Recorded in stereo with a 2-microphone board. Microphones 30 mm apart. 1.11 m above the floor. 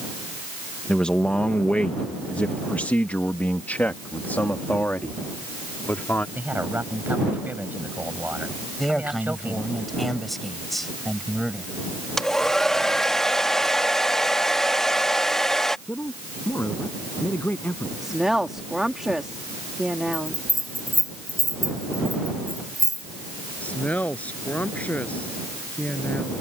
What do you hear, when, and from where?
0.9 s a man speaking: 25° left (ahead or behind); by 6.2 s 80° left
6.3 s a man speaking: 80° right
8.8 s a man speaking: centre (ahead or behind)
12.2 s a hair dryer: 15° left (ahead or behind)
15.9 s a man speaking: 85° left
18.0 s a woman speaking: 10° right (ahead or behind)
20.1 s a bell: centre (ahead or behind)
23.6 s a woman speaking: 55° left (ahead or behind)